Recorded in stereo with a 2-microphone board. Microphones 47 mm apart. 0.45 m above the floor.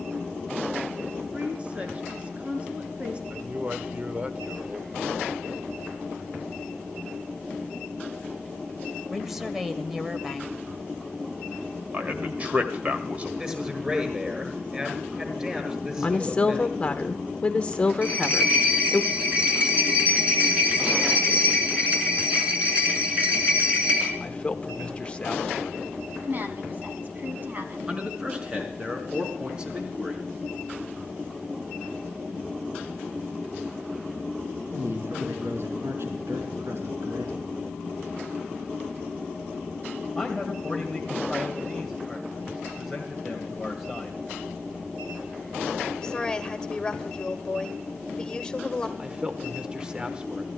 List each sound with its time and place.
1.3 s a woman speaking: 25° right (ahead or behind), 5 m
3.3 s a man speaking: 30° right (ahead or behind), 1.1 m
9.1 s a woman speaking: 5° right (ahead or behind), 2.0 m
11.9 s a man speaking: 30° right (ahead or behind), 2.5 m
13.4 s a man speaking: 20° right (ahead or behind), 7 m
16.0 s a woman speaking: 25° left (ahead or behind), 1.1 m
18.0 s a bell: 30° right (ahead or behind), 3 m
24.2 s a man speaking: 25° left (ahead or behind), 1.2 m
26.1 s a woman speaking: 40° right (ahead or behind), 3.5 m
27.9 s a man speaking: 20° right (ahead or behind), 5 m
34.7 s a man speaking: 70° right (ahead or behind), 5.5 m
40.1 s a man speaking: centre (ahead or behind), 2.5 m
46.0 s a woman speaking: 15° left (ahead or behind), 1.7 m
49.0 s a man speaking: 20° right (ahead or behind), 1.4 m